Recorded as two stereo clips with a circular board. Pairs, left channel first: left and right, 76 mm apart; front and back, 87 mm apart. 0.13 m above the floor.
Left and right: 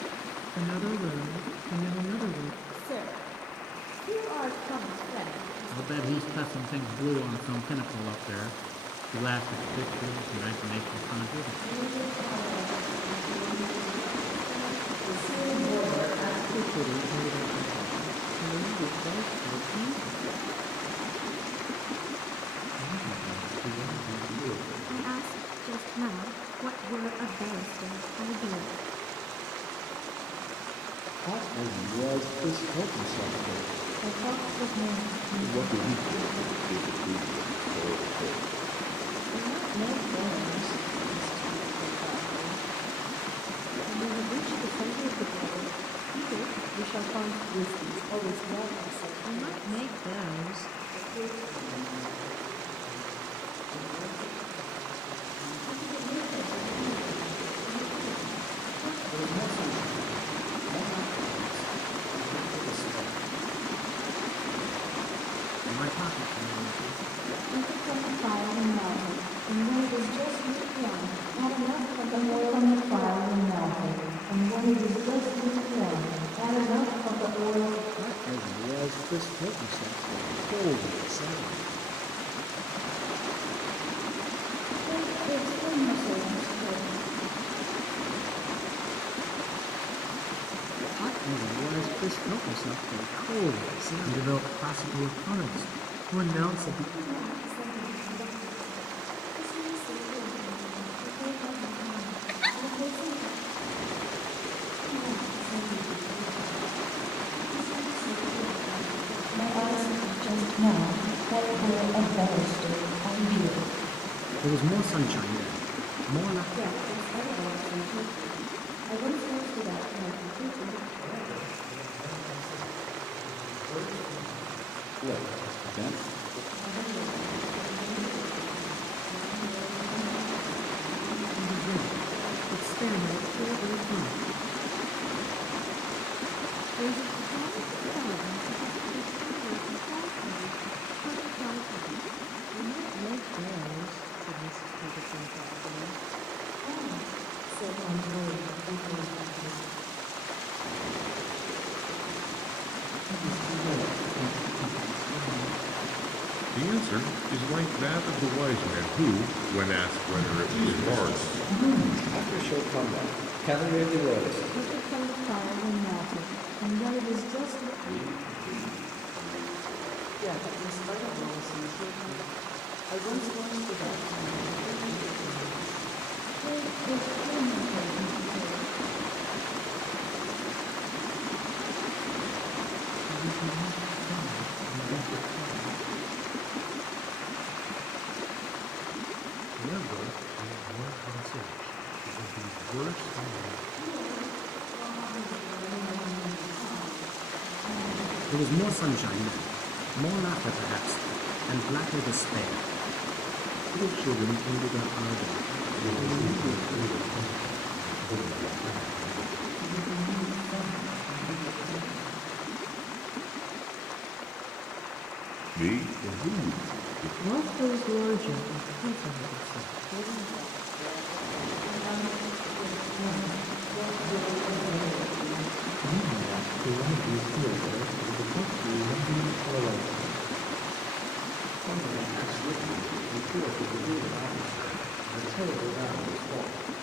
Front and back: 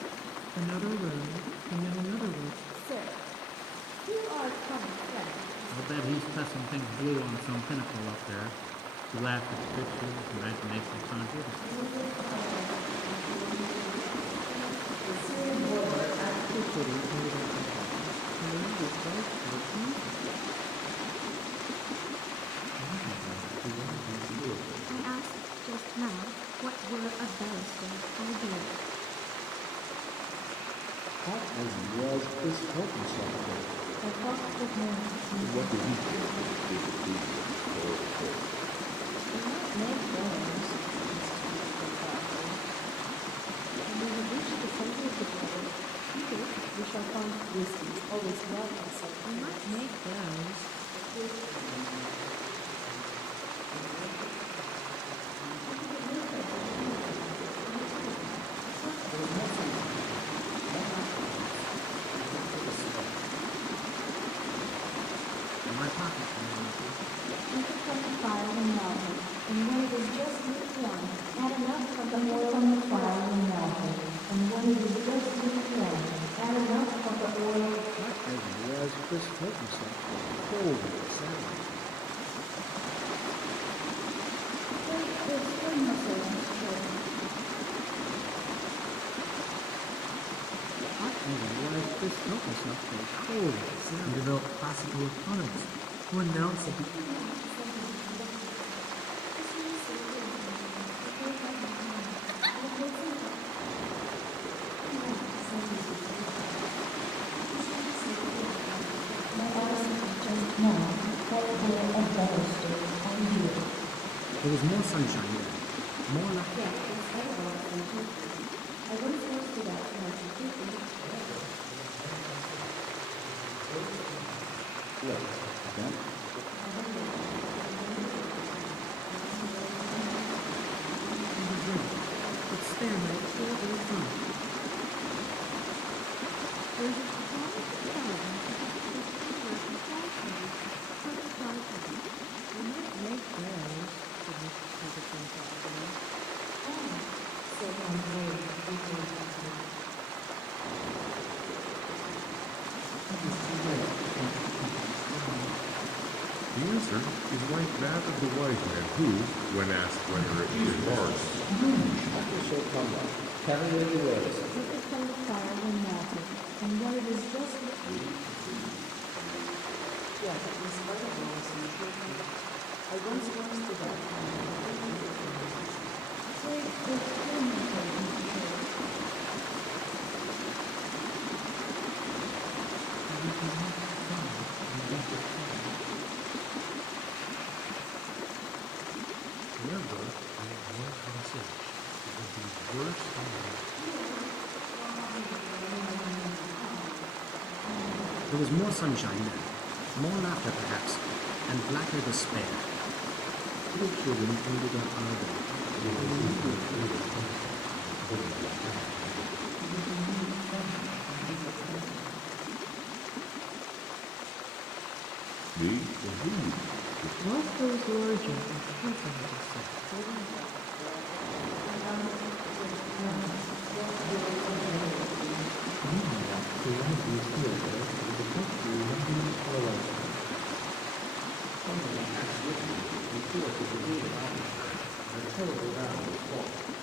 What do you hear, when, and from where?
0.6 s a woman speaking: 165° left, 1.3 m
2.7 s a woman speaking: 130° left, 3.5 m
5.7 s a man speaking: 75° left, 1.1 m
11.6 s a woman speaking: 150° left, 6.5 m
15.0 s a woman speaking: 95° left, 10 m
16.5 s a man speaking: 120° left, 1.6 m
22.8 s a man speaking: 85° left, 3 m
24.9 s a woman speaking: 115° right, 1.1 m
31.2 s a man speaking: 50° left, 3 m
34.0 s a woman speaking: 75° right, 4 m
35.4 s a man speaking: 135° right, 1.9 m
39.3 s a woman speaking: 105° right, 4 m
43.9 s a woman speaking: 15° left, 3.5 m
47.5 s a woman speaking: 90° left, 3.5 m
49.2 s a woman speaking: 155° left, 1.3 m
50.9 s a woman speaking: 165° left, 7.5 m
55.7 s a woman speaking: 80° left, 6 m
59.1 s a man speaking: 65° left, 5 m
65.7 s a man speaking: 120° left, 1.4 m
67.5 s a woman speaking: 105° right, 4.5 m
72.1 s a woman speaking: 145° right, 6 m
77.9 s a man speaking: 65° right, 1.9 m
84.9 s a woman speaking: 105° right, 6 m
91.0 s a man speaking: 175° left, 1.1 m
94.0 s a man speaking: 40° right, 1.4 m
96.9 s a woman speaking: 150° right, 8.5 m
102.3 s a giggle: 165° left, 0.8 m
104.8 s a woman speaking: 120° left, 6 m
109.4 s a woman speaking: 5° left, 4 m
114.4 s a man speaking: 25° right, 1.5 m
116.5 s a woman speaking: 155° right, 5.5 m
121.0 s a man speaking: 175° right, 8 m
125.0 s a man speaking: 145° left, 3 m
126.5 s a woman speaking: 170° right, 8.5 m
131.4 s a man speaking: 95° left, 2.0 m
136.8 s a woman speaking: 55° left, 1.2 m
142.5 s a woman speaking: 70° right, 1.8 m
146.6 s a woman speaking: 80° right, 5 m
153.1 s a woman speaking: 115° right, 6.5 m
156.6 s a man speaking: 155° right, 1.5 m
160.1 s a man speaking: 75° left, 6.5 m
162.1 s a man speaking: straight behind, 3.5 m
164.5 s a woman speaking: 60° left, 2.5 m
167.8 s a man speaking: 105° left, 8 m
170.2 s a woman speaking: 50° left, 5 m
176.4 s a woman speaking: 80° left, 3 m
183.1 s a man speaking: 155° left, 2 m
189.6 s a man speaking: 75° left, 1.5 m
193.8 s a woman speaking: 95° left, 10 m
198.3 s a man speaking: 80° left, 1.2 m
203.7 s a man speaking: 165° right, 1.4 m
205.8 s a man speaking: 70° right, 4 m
209.6 s a man speaking: 60° left, 9.5 m
215.6 s a man speaking: 15° left, 1.9 m
217.2 s a woman speaking: 55° left, 1.6 m
219.9 s a woman speaking: 45° left, 3.5 m
221.6 s a woman speaking: 85° left, 7.5 m
225.8 s a man speaking: 50° right, 3 m
231.7 s a man speaking: 120° right, 5.5 m